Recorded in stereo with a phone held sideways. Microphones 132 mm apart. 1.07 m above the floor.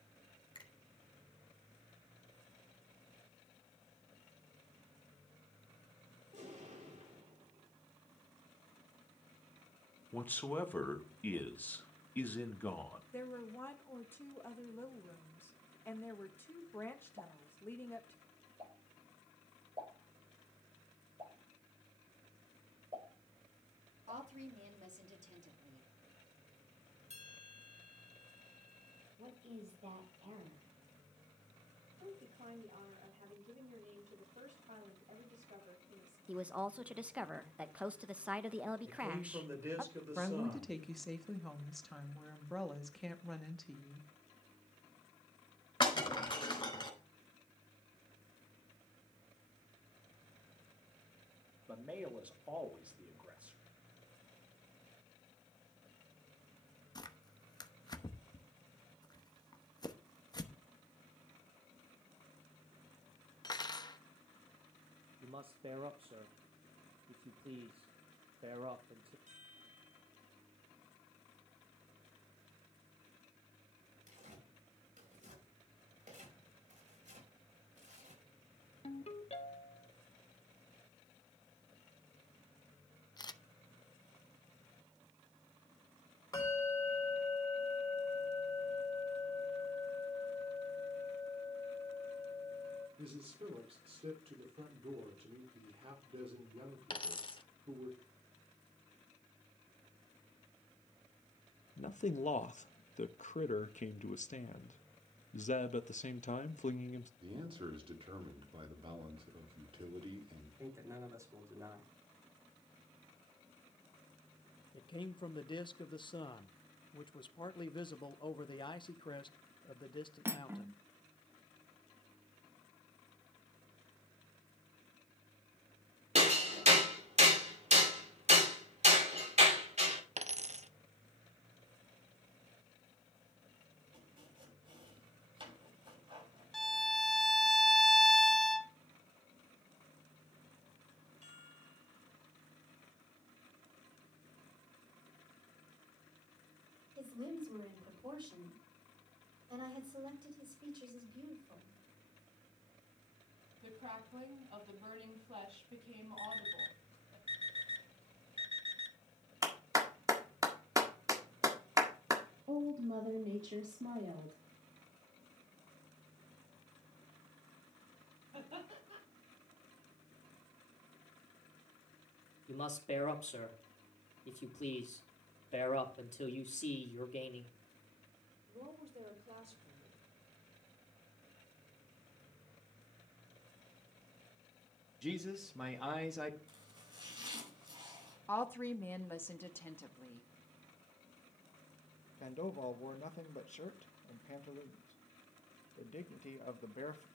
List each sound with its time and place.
0.6 s a finger snap: 40° left (ahead or behind), 3.5 m
6.3 s an explosion: 70° right (ahead or behind), 3.5 m
10.1 s a man speaking: 15° left (ahead or behind), 1.3 m
13.1 s a woman speaking: 15° left (ahead or behind), 1.6 m
17.2 s a pop: 50° right (ahead or behind), 5 m
24.1 s a woman speaking: 70° right (ahead or behind), 2.5 m
27.1 s a bell: 70° right (ahead or behind), 3.5 m
29.2 s a woman speaking: 60° right (ahead or behind), 5 m
32.0 s a woman speaking: 85° right, 5.5 m
36.3 s a woman speaking: 10° right (ahead or behind), 0.8 m
38.8 s a man speaking: 20° right (ahead or behind), 3.5 m
40.1 s a woman speaking: centre (ahead or behind), 1.4 m
45.8 s breaking glass: 40° left (ahead or behind), 4 m
51.7 s a man speaking: 10° right (ahead or behind), 2.0 m
57.0 s tearing paper: 35° left (ahead or behind), 0.8 m
63.4 s cutlery clinking: 35° left (ahead or behind), 0.6 m
65.2 s a man speaking: 45° right (ahead or behind), 0.8 m
69.3 s a chime: 85° right, 6 m
74.1 s tearing paper: 90° right, 5 m
78.8 s a ringtone: 55° left (ahead or behind), 1.3 m
83.2 s a camera shutter: 35° left (ahead or behind), 0.7 m
86.3 s a bell: 30° left (ahead or behind), 4.5 m
93.0 s a man speaking: 50° right (ahead or behind), 2.5 m
96.9 s a dropped coin: 45° left (ahead or behind), 1.0 m
101.8 s a man speaking: 75° left (ahead or behind), 0.8 m
107.2 s a man speaking: 45° right (ahead or behind), 2.5 m
110.6 s a man speaking: 25° right (ahead or behind), 3 m
114.7 s a man speaking: 40° left (ahead or behind), 0.7 m
120.2 s cutlery clinking: 20° right (ahead or behind), 0.6 m
126.2 s hammering: 60° right (ahead or behind), 3 m
130.2 s a dropped coin: 65° right (ahead or behind), 0.6 m
133.9 s chopping: 45° right (ahead or behind), 6.5 m
136.5 s a violin: centre (ahead or behind), 0.6 m
141.2 s a chime: 75° right (ahead or behind), 6.5 m
146.9 s a woman speaking: 40° right (ahead or behind), 6 m
153.6 s a woman speaking: 55° right (ahead or behind), 7 m
156.2 s an alarm clock: 55° left (ahead or behind), 1.1 m
159.4 s a clap: 25° right (ahead or behind), 1.7 m
162.5 s a woman speaking: 85° right, 2 m
168.3 s laughter: 55° right (ahead or behind), 8 m
172.5 s a man speaking: 70° left (ahead or behind), 2 m
178.5 s a woman speaking: 55° right (ahead or behind), 3 m
185.0 s a man speaking: 5° right (ahead or behind), 1.1 m
186.5 s chopping: 40° right (ahead or behind), 6.5 m
188.3 s a woman speaking: 15° left (ahead or behind), 1.2 m
192.2 s a man speaking: 70° left (ahead or behind), 1.0 m